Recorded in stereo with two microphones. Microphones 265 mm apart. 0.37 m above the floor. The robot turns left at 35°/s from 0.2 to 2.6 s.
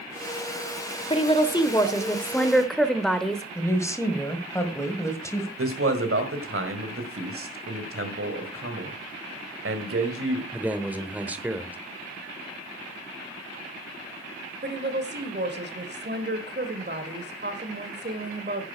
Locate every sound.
1.1 s a woman speaking: 25° left (ahead or behind), 0.9 m; by 3.4 s centre (ahead or behind), 0.9 m
3.5 s a woman speaking: 10° left (ahead or behind), 1.7 m
5.6 s a man speaking: 55° right (ahead or behind), 2 m
10.5 s a man speaking: 5° right (ahead or behind), 1.1 m
14.6 s a woman speaking: 40° right (ahead or behind), 1.6 m